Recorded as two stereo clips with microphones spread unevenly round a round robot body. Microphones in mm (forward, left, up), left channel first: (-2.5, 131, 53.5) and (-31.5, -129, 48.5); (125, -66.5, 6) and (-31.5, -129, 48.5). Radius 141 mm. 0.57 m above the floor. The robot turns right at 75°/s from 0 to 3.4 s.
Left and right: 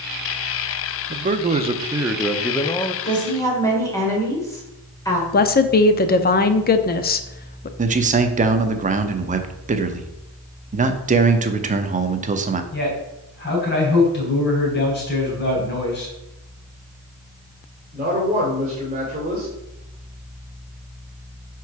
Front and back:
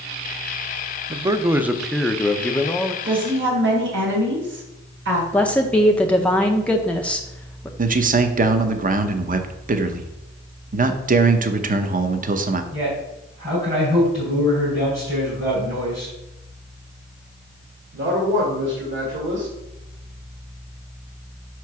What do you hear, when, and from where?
1.1 s a man speaking: 100° right, 0.6 m; by 2.9 s 40° left, 0.6 m
3.0 s a woman speaking: 135° left, 1.9 m; by 5.2 s 160° left, 1.9 m
5.3 s a woman speaking: 75° left, 0.6 m
7.8 s a man speaking: 135° right, 0.8 m
12.7 s a man speaking: 135° left, 3.5 m
17.9 s a man speaking: 160° right, 2.0 m